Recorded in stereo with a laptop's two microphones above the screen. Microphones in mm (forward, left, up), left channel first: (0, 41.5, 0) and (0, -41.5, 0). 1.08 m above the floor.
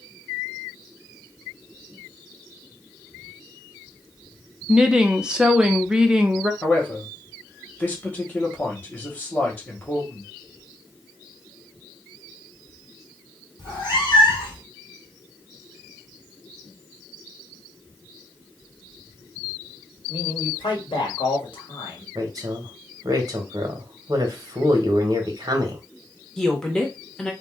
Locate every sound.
4.7 s a woman speaking: 10° right (ahead or behind), 0.6 m
6.6 s a man speaking: 15° left (ahead or behind), 1.4 m
13.6 s a cat meowing: 60° left (ahead or behind), 1.0 m
20.1 s a man speaking: 80° left, 1.2 m
22.1 s a woman speaking: 45° right (ahead or behind), 1.0 m
26.4 s a woman speaking: 10° left (ahead or behind), 0.5 m